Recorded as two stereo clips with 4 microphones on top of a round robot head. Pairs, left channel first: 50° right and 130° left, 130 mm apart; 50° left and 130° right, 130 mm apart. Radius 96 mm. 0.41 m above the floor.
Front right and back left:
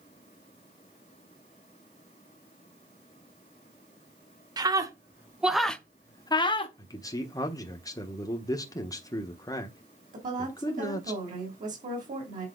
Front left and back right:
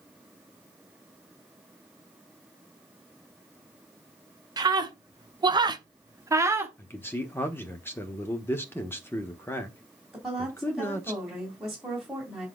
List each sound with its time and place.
4.6 s a scream: straight behind, 1.5 m; by 6.7 s 60° right, 1.2 m
6.8 s a man speaking: 10° right, 1.3 m
10.1 s a woman speaking: 145° left, 3 m